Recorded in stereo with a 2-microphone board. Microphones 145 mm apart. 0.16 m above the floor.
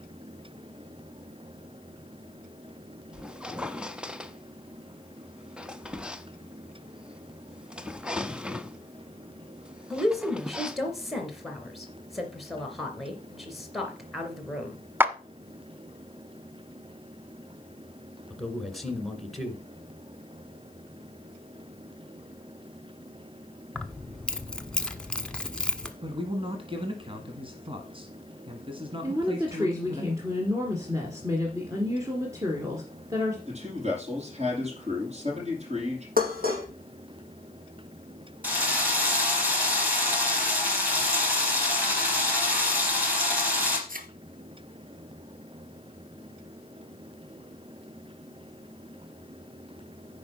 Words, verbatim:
Hallucinations don't send flowers, said Priscilla hotly. She stalked out of the room. But Gugu had seen the monkey too. But we will not give an account of his thoughts. And this is not in one of the trees we came to an enormous nest made of the unusual materials that are... The two vessels had as crew seventy-three...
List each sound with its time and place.
3.1 s a squeak: 5° right (ahead or behind), 0.6 m
9.9 s a woman speaking: centre (ahead or behind), 3 m
15.0 s a clap: 15° right (ahead or behind), 1.1 m
18.3 s a man speaking: centre (ahead or behind), 2.5 m
23.8 s keys jangling: 5° left (ahead or behind), 1.0 m
26.0 s a man speaking: 35° right (ahead or behind), 1.4 m
29.0 s a woman speaking: 20° right (ahead or behind), 2.5 m
33.5 s a man speaking: 45° right (ahead or behind), 6 m
36.2 s dishes clattering: 75° right (ahead or behind), 4 m
38.4 s a drill: 10° right (ahead or behind), 4.5 m
43.9 s a thud: 70° right (ahead or behind), 1.6 m